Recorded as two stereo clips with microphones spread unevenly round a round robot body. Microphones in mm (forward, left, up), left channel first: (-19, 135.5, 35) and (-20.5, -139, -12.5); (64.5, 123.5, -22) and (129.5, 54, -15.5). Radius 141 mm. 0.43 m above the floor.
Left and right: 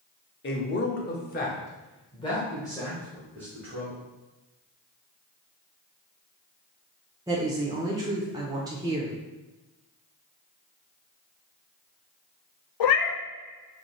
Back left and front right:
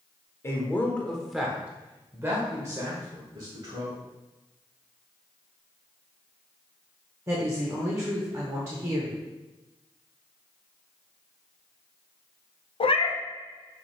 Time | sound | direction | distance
0.4 | a man speaking | 125° left | 0.9 m
7.3 | a woman speaking | 65° right | 0.8 m
12.8 | a cat meowing | 105° left | 0.6 m